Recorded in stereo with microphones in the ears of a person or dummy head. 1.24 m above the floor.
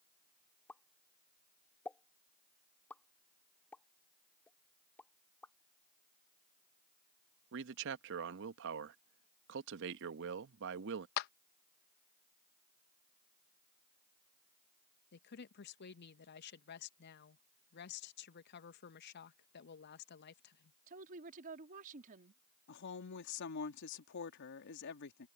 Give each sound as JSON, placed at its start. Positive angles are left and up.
{"t": 0.7, "sound": "a pop", "side_deg": 10}
{"t": 7.5, "sound": "a man speaking", "side_deg": -70}
{"t": 11.2, "sound": "a clap", "side_deg": 60}
{"t": 15.1, "sound": "a woman speaking", "side_deg": 60}
{"t": 20.9, "sound": "a woman speaking", "side_deg": -45}
{"t": 22.7, "sound": "a woman speaking", "side_deg": 65}